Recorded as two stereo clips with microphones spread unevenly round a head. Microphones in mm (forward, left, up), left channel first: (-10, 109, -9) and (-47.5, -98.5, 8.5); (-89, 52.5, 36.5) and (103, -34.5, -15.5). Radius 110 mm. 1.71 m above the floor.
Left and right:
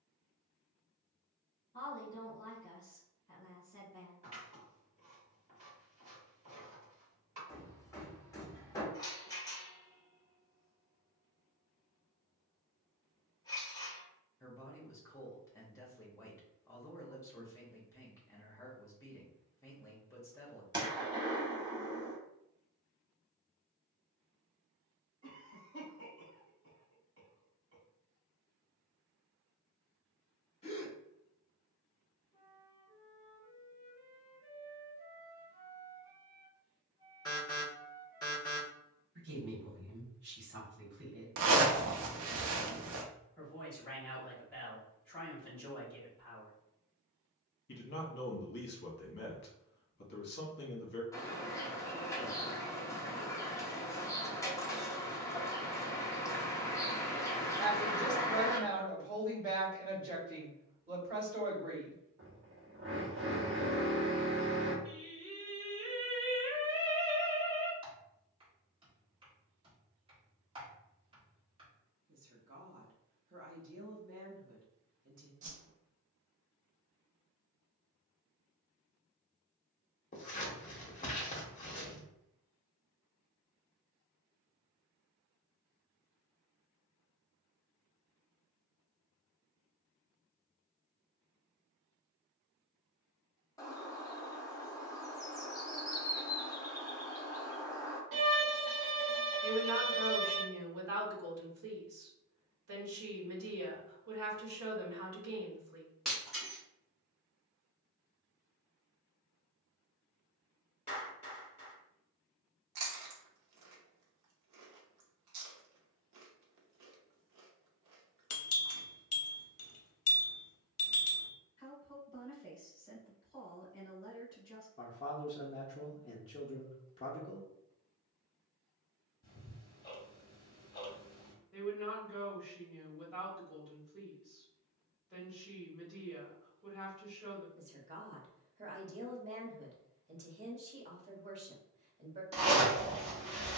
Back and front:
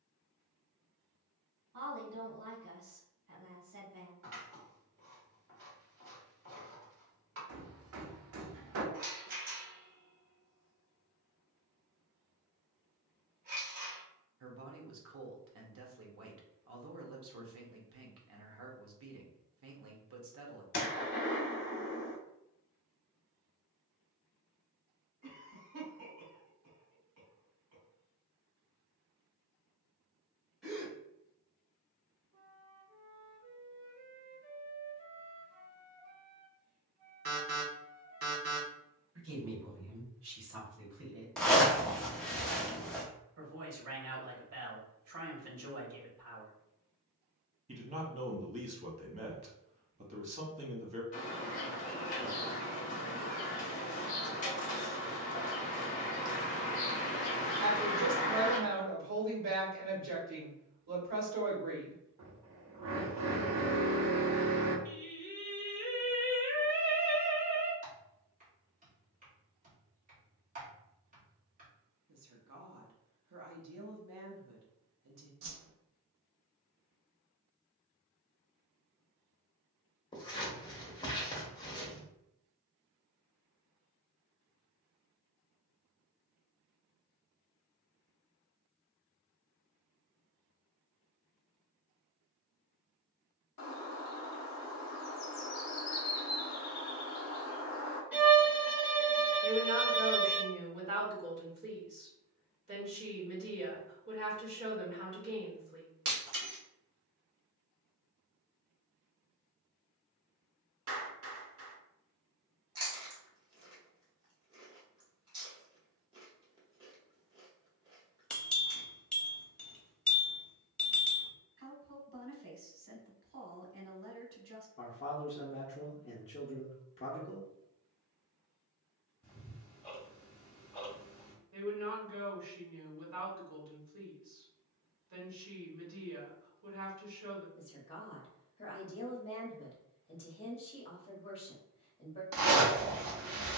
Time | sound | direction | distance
1.7 | a woman speaking | straight ahead | 1.4 m
4.2 | scissors | 50° right | 1.8 m
7.5 | hammering | straight ahead | 0.6 m
8.9 | a rattle | 15° left | 0.8 m
14.4 | a man speaking | straight ahead | 0.8 m
20.7 | a gunshot | 170° right | 0.9 m
25.2 | a cough | 30° right | 1.9 m
30.6 | a gasp | 100° left | 1.0 m
32.3 | a flute | 10° left | 1.4 m
37.2 | an alarm | 5° left | 1.3 m
39.1 | a woman speaking | 60° right | 1.5 m
41.4 | a zipper | 120° right | 0.6 m
43.4 | a man speaking | 5° right | 1.3 m
47.7 | a man speaking | 40° left | 0.8 m
51.1 | a bird | 155° left | 0.6 m
57.6 | a woman speaking | 20° right | 1.7 m
62.2 | a drill | 60° right | 1.0 m
64.8 | singing | 35° right | 1.5 m
67.8 | typing on a keyboard | 70° right | 1.3 m
72.1 | a woman speaking | 50° right | 0.7 m
75.4 | a whoosh | 55° right | 0.6 m
80.1 | scissors | 120° left | 0.8 m
93.6 | a bird | 155° left | 0.7 m
98.1 | a violin | 110° right | 1.0 m
99.4 | a woman speaking | 90° right | 1.1 m
106.0 | breaking glass | 15° right | 1.0 m
110.9 | a clap | straight ahead | 1.9 m
112.8 | chewing | 95° right | 0.8 m
118.3 | a bell | 75° left | 0.6 m
121.6 | a woman speaking | 5° left | 1.2 m
124.8 | a man speaking | 140° left | 0.6 m
129.2 | ticking | 135° left | 1.5 m
131.5 | a woman speaking | 15° right | 1.4 m
137.6 | a woman speaking | 150° right | 1.0 m
142.3 | a zipper | 40° right | 0.9 m